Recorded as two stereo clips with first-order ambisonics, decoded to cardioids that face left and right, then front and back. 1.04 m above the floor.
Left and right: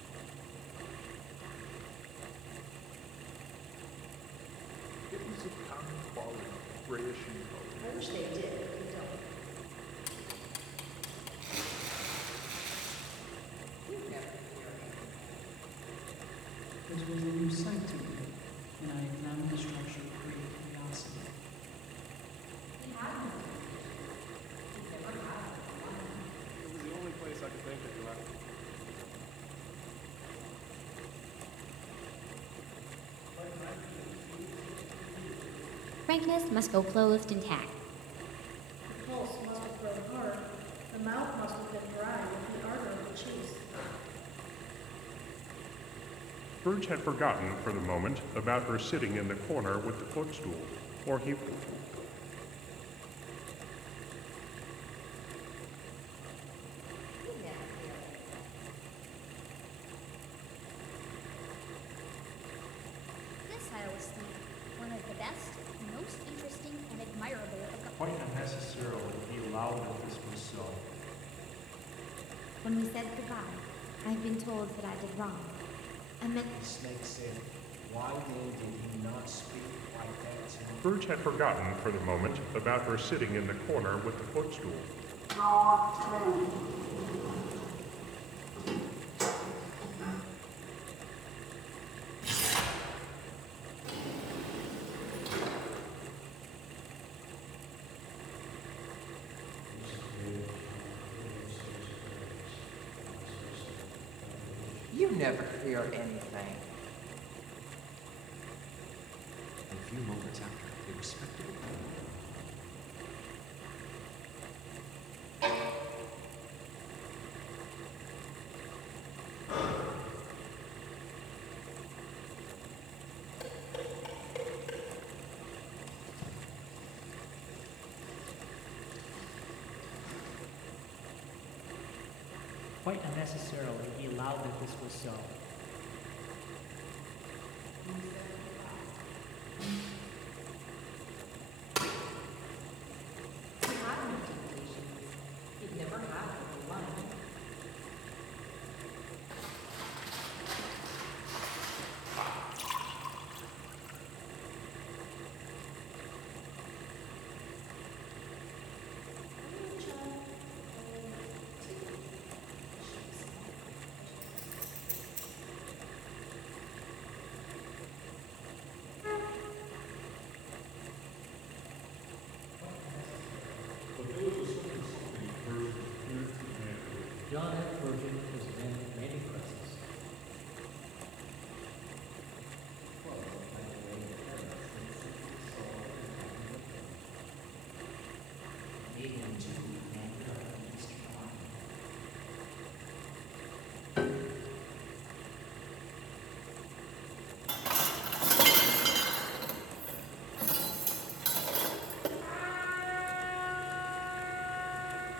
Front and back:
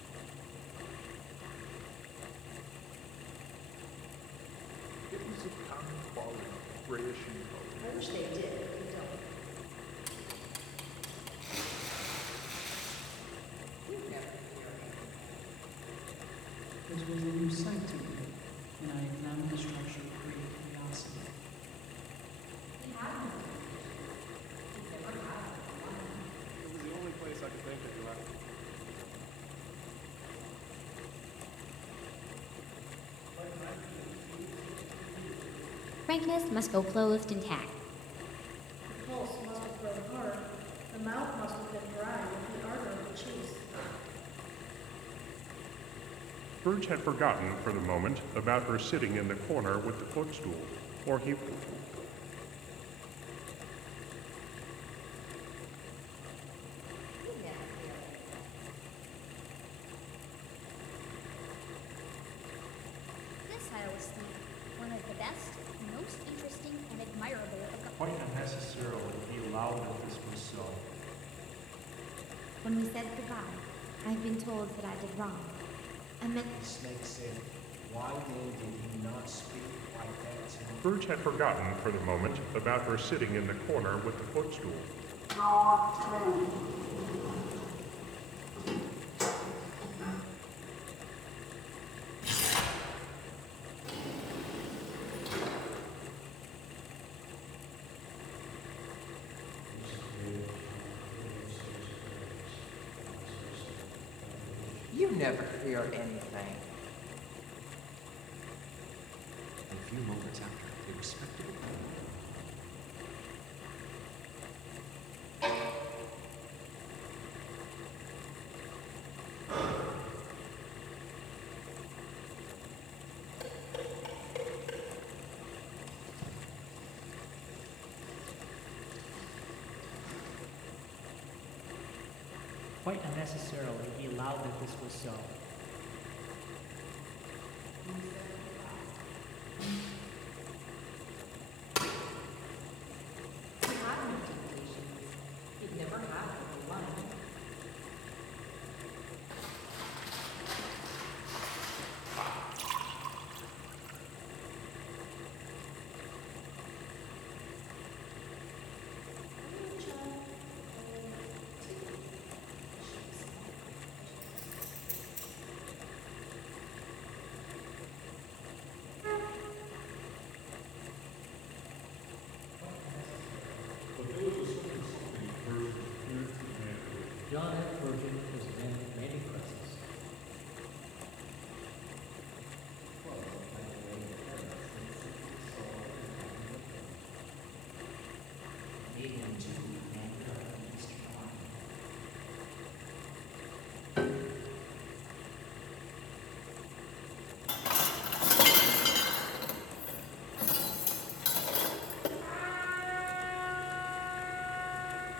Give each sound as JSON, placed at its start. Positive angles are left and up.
{"t": 5.1, "sound": "a man speaking", "azimuth_deg": 5, "distance_m": 0.8}
{"t": 7.8, "sound": "a woman speaking", "azimuth_deg": -25, "distance_m": 3.0}
{"t": 10.1, "sound": "ticking", "azimuth_deg": 75, "distance_m": 1.3}
{"t": 11.4, "sound": "crumpling", "azimuth_deg": -75, "distance_m": 4.5}
{"t": 13.8, "sound": "a woman speaking", "azimuth_deg": -15, "distance_m": 2.5}
{"t": 16.9, "sound": "a woman speaking", "azimuth_deg": 45, "distance_m": 2.0}
{"t": 22.8, "sound": "a woman speaking", "azimuth_deg": -40, "distance_m": 4.5}
{"t": 26.6, "sound": "a man speaking", "azimuth_deg": -155, "distance_m": 0.6}
{"t": 28.2, "sound": "a splash", "azimuth_deg": 40, "distance_m": 4.0}
{"t": 33.4, "sound": "a man speaking", "azimuth_deg": 35, "distance_m": 4.5}
{"t": 36.1, "sound": "a woman speaking", "azimuth_deg": -75, "distance_m": 0.5}
{"t": 38.9, "sound": "a woman speaking", "azimuth_deg": -85, "distance_m": 2.5}
{"t": 43.7, "sound": "breathing", "azimuth_deg": 140, "distance_m": 0.6}
{"t": 46.6, "sound": "a man speaking", "azimuth_deg": 175, "distance_m": 0.5}
{"t": 51.5, "sound": "knocking", "azimuth_deg": -70, "distance_m": 4.0}
{"t": 57.2, "sound": "a woman speaking", "azimuth_deg": 15, "distance_m": 1.4}
{"t": 63.4, "sound": "a woman speaking", "azimuth_deg": -5, "distance_m": 0.6}
{"t": 68.0, "sound": "a man speaking", "azimuth_deg": 145, "distance_m": 1.5}
{"t": 72.6, "sound": "a woman speaking", "azimuth_deg": 90, "distance_m": 0.6}
{"t": 76.5, "sound": "a man speaking", "azimuth_deg": -80, "distance_m": 1.6}
{"t": 80.8, "sound": "a man speaking", "azimuth_deg": -140, "distance_m": 0.7}
{"t": 85.3, "sound": "a sliding door", "azimuth_deg": -50, "distance_m": 0.6}
{"t": 92.2, "sound": "tearing paper", "azimuth_deg": -25, "distance_m": 1.6}
{"t": 93.8, "sound": "a drawer", "azimuth_deg": -60, "distance_m": 3.0}
{"t": 99.7, "sound": "a man speaking", "azimuth_deg": -35, "distance_m": 5.5}
{"t": 104.9, "sound": "a woman speaking", "azimuth_deg": -45, "distance_m": 0.9}
{"t": 109.7, "sound": "a man speaking", "azimuth_deg": -170, "distance_m": 0.7}
{"t": 111.6, "sound": "an explosion", "azimuth_deg": 15, "distance_m": 1.4}
{"t": 115.4, "sound": "a violin", "azimuth_deg": -80, "distance_m": 2.5}
{"t": 119.5, "sound": "breathing", "azimuth_deg": 120, "distance_m": 1.3}
{"t": 123.4, "sound": "dishes clattering", "azimuth_deg": 35, "distance_m": 3.0}
{"t": 125.9, "sound": "a drawer", "azimuth_deg": 50, "distance_m": 3.0}
{"t": 132.8, "sound": "a man speaking", "azimuth_deg": 75, "distance_m": 1.0}
{"t": 137.8, "sound": "a woman speaking", "azimuth_deg": -40, "distance_m": 4.5}
{"t": 139.6, "sound": "a snare drum", "azimuth_deg": -15, "distance_m": 1.6}
{"t": 141.8, "sound": "hammering", "azimuth_deg": -20, "distance_m": 2.0}
{"t": 143.7, "sound": "a woman speaking", "azimuth_deg": 10, "distance_m": 2.5}
{"t": 149.3, "sound": "footsteps", "azimuth_deg": -15, "distance_m": 1.9}
{"t": 152.5, "sound": "a splash", "azimuth_deg": 155, "distance_m": 0.9}
{"t": 159.4, "sound": "a woman speaking", "azimuth_deg": -40, "distance_m": 3.5}
{"t": 164.2, "sound": "scissors", "azimuth_deg": -60, "distance_m": 4.5}
{"t": 169.0, "sound": "a flute", "azimuth_deg": 165, "distance_m": 1.0}
{"t": 172.6, "sound": "a man speaking", "azimuth_deg": 45, "distance_m": 4.0}
{"t": 174.0, "sound": "a man speaking", "azimuth_deg": -5, "distance_m": 2.5}
{"t": 177.3, "sound": "a man speaking", "azimuth_deg": -25, "distance_m": 1.3}
{"t": 182.8, "sound": "a man speaking", "azimuth_deg": -65, "distance_m": 1.7}
{"t": 188.8, "sound": "a man speaking", "azimuth_deg": -15, "distance_m": 4.0}
{"t": 194.0, "sound": "a piano", "azimuth_deg": 50, "distance_m": 0.5}
{"t": 197.5, "sound": "dishes clattering", "azimuth_deg": -30, "distance_m": 1.0}
{"t": 202.2, "sound": "a trumpet", "azimuth_deg": -20, "distance_m": 4.5}